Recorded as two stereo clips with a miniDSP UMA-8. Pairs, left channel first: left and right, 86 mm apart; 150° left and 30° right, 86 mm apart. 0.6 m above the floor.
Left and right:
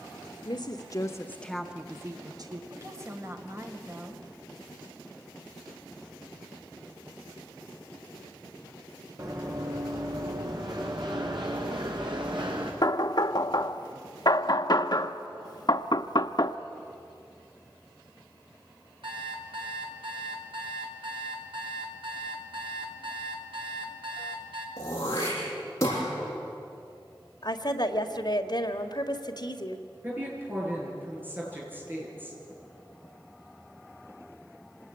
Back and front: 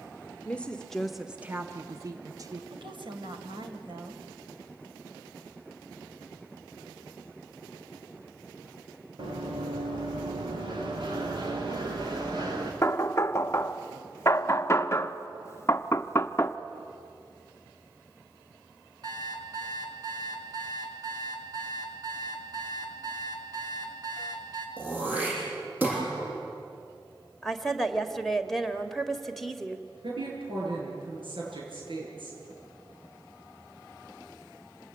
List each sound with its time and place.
0.5 s a woman speaking: 75° left, 1.7 m; by 2.6 s 70° right, 1.6 m
2.7 s a woman speaking: 35° right, 2.5 m
9.2 s running footsteps: 40° right, 5 m; by 12.7 s 65° right, 6 m
12.8 s knocking: 100° left, 0.6 m
19.0 s an alarm clock: 70° right, 4 m
24.8 s throat clearing: 35° left, 9 m
27.4 s a woman speaking: 60° left, 1.9 m
30.0 s a woman speaking: 20° right, 9.5 m